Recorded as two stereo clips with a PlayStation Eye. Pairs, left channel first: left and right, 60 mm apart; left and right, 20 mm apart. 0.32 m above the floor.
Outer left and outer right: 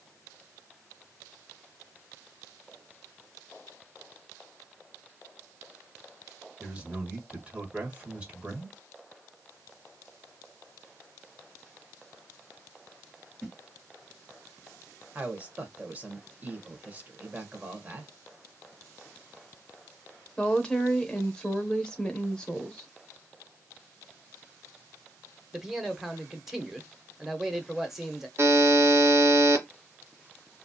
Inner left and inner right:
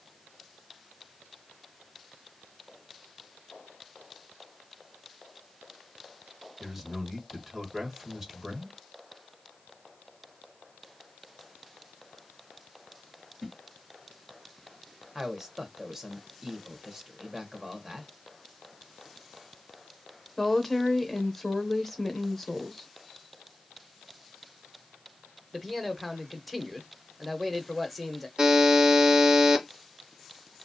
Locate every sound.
6.6 s a man speaking: 15° right (ahead or behind), 1.5 m
13.4 s a whoosh: 15° right (ahead or behind), 1.7 m
15.2 s a man speaking: 25° right (ahead or behind), 1.0 m
20.4 s a woman speaking: 15° left (ahead or behind), 0.9 m
25.5 s a man speaking: 5° right (ahead or behind), 0.9 m
28.4 s a buzzer: 45° right (ahead or behind), 1.1 m